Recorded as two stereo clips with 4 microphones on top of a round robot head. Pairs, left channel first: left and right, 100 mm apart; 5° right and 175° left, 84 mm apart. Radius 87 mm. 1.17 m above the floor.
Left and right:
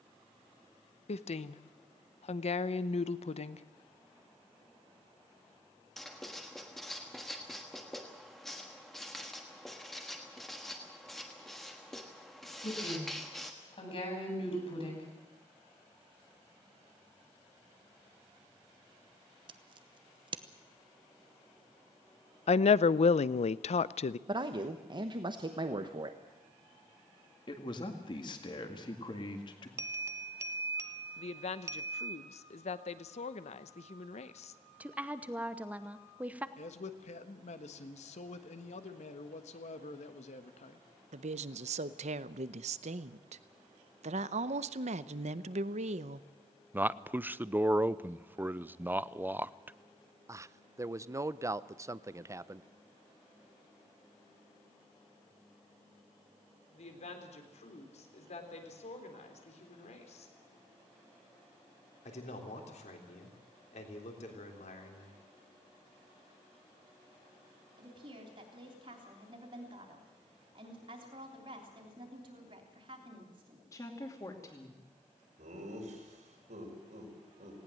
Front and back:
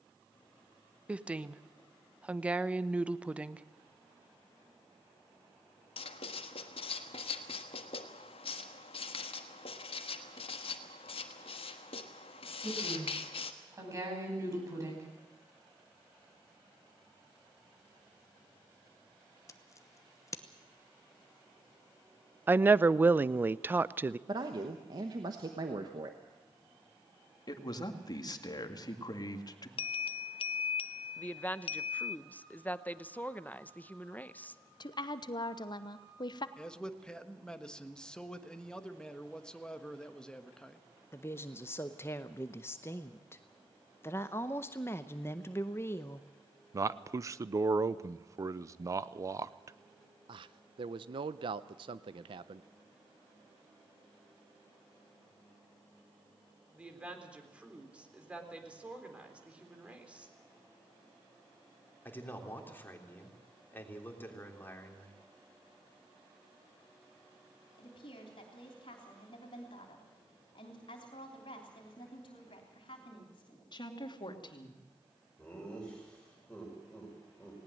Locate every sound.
1.1 s a woman speaking: 100° left, 0.9 m
6.0 s writing: straight ahead, 1.3 m
12.6 s a woman speaking: 125° left, 9 m
19.5 s scissors: 55° right, 0.9 m
22.5 s a woman speaking: 110° left, 0.5 m
24.3 s a man speaking: 135° right, 1.0 m
27.5 s a man speaking: 40° left, 1.9 m
29.8 s a bell: 25° right, 0.5 m
31.2 s a woman speaking: 70° left, 0.9 m
34.8 s a woman speaking: 15° right, 0.9 m
36.6 s a man speaking: 80° left, 1.4 m
41.1 s a woman speaking: 70° right, 0.7 m
46.7 s a man speaking: 155° right, 0.6 m
50.3 s a man speaking: 155° right, 0.6 m
56.7 s a woman speaking: 100° left, 3.5 m
62.0 s a man speaking: 65° left, 3.5 m
67.8 s a woman speaking: 40° right, 3.5 m
73.7 s a woman speaking: 25° left, 2.5 m
75.4 s laughter: 85° right, 6.5 m